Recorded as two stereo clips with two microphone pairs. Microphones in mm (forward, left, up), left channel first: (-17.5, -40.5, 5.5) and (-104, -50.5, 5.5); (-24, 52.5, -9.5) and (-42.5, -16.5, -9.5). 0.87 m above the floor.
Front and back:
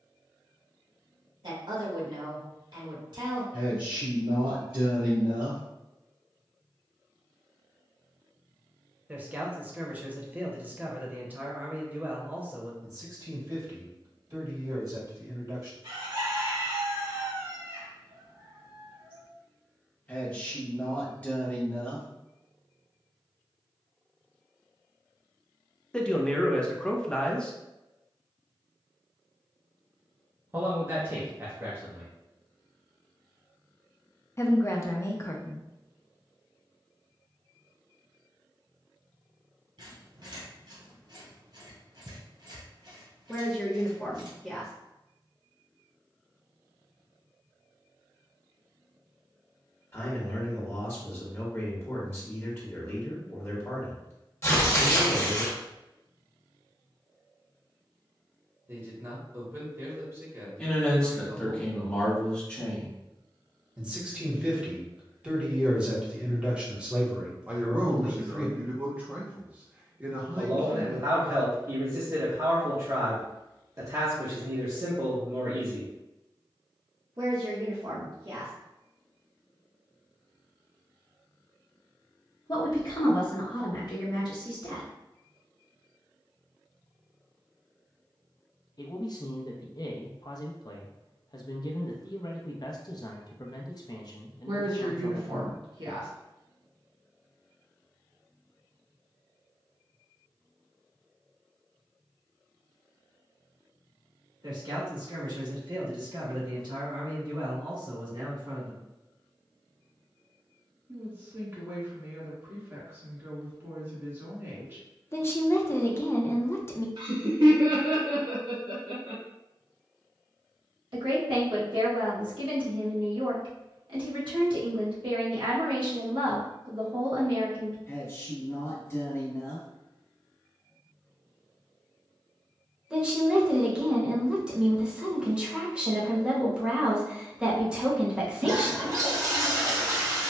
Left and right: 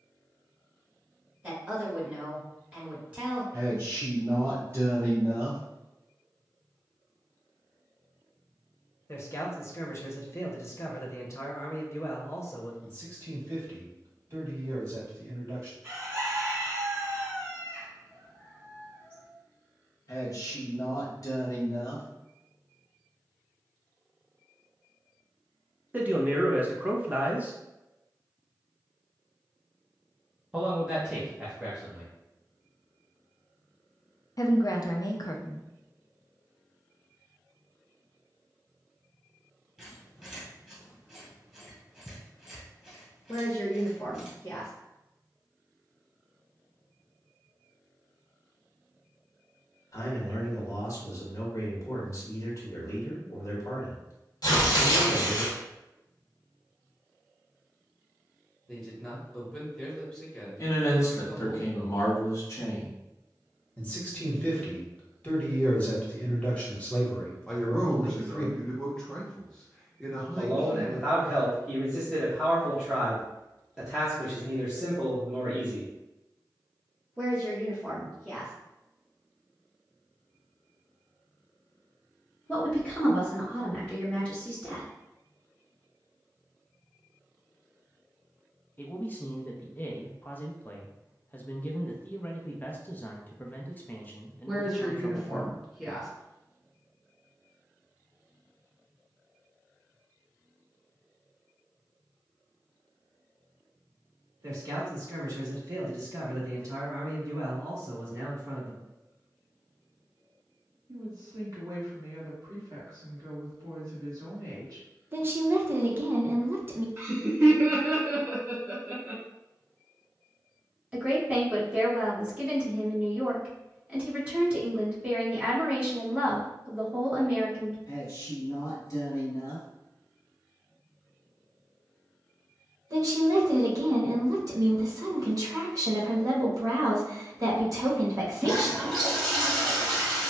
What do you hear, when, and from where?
1.4 s a woman speaking: 175° right, 1.5 m
3.5 s a man speaking: 150° right, 1.6 m
9.1 s a man speaking: 125° left, 0.7 m
12.8 s a man speaking: 140° right, 1.9 m
15.8 s a bird: 160° right, 1.4 m
20.1 s a man speaking: 80° left, 1.0 m
25.9 s a man speaking: 75° right, 0.5 m
30.5 s a man speaking: 170° right, 0.7 m
34.4 s a woman speaking: 65° left, 0.5 m
39.8 s a squeak: 175° left, 1.6 m
43.3 s a woman speaking: 95° left, 0.9 m
49.9 s a man speaking: 60° left, 1.0 m
54.4 s tearing paper: 65° left, 1.0 m
58.7 s a man speaking: 150° left, 1.1 m
60.6 s a man speaking: 85° left, 1.1 m
63.8 s a man speaking: 125° left, 1.1 m
67.5 s a man speaking: 150° left, 0.5 m
70.4 s a man speaking: straight behind, 0.9 m
77.2 s a woman speaking: 175° right, 1.2 m
82.5 s a woman speaking: 5° left, 0.9 m
88.8 s a man speaking: 25° left, 0.6 m
94.5 s a woman speaking: 170° left, 1.6 m
104.4 s a man speaking: 145° right, 1.6 m
110.9 s a woman speaking: 120° right, 1.6 m
115.1 s a woman speaking: 55° right, 0.6 m
117.0 s laughter: 155° right, 1.6 m
120.9 s a woman speaking: 175° right, 1.9 m
127.9 s a man speaking: 65° left, 1.4 m
132.9 s a woman speaking: 100° right, 1.0 m
138.4 s a toilet flushing: 160° left, 1.2 m